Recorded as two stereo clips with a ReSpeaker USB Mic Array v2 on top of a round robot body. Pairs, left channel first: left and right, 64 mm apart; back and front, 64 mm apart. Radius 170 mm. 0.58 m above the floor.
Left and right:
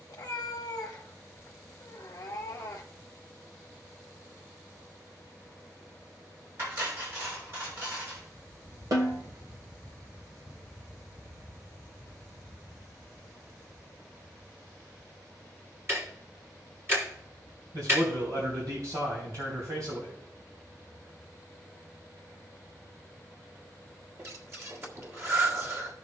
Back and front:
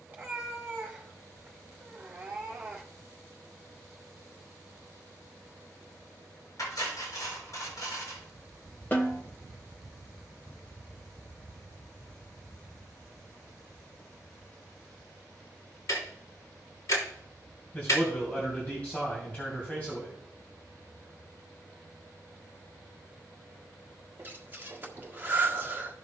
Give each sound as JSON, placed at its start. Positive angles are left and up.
{"t": 0.1, "sound": "a cat meowing", "azimuth_deg": 65, "distance_m": 0.9}
{"t": 6.6, "sound": "cutlery clinking", "azimuth_deg": -140, "distance_m": 6.0}
{"t": 8.9, "sound": "a snare drum", "azimuth_deg": -115, "distance_m": 1.1}
{"t": 15.9, "sound": "ticking", "azimuth_deg": -140, "distance_m": 3.5}
{"t": 17.7, "sound": "a man speaking", "azimuth_deg": -110, "distance_m": 3.5}
{"t": 24.2, "sound": "breathing", "azimuth_deg": -55, "distance_m": 1.7}